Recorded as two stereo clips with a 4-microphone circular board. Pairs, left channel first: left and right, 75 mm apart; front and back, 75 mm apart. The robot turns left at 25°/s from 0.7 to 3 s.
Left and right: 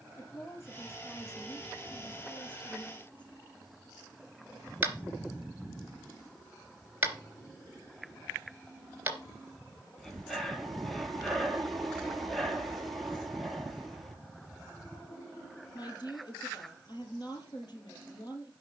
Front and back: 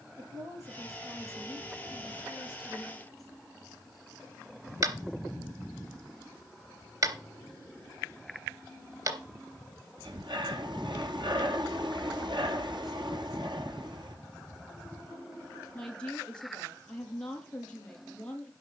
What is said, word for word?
Technological splicing is the first way. My dear Isabel, I have not heard you make one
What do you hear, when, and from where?
0.2 s a woman speaking: 145° left, 4 m; by 3.3 s 85° left, 4 m
4.8 s tapping: 150° right, 3 m
10.0 s breathing: straight behind, 2.5 m
15.7 s a woman speaking: 75° left, 5 m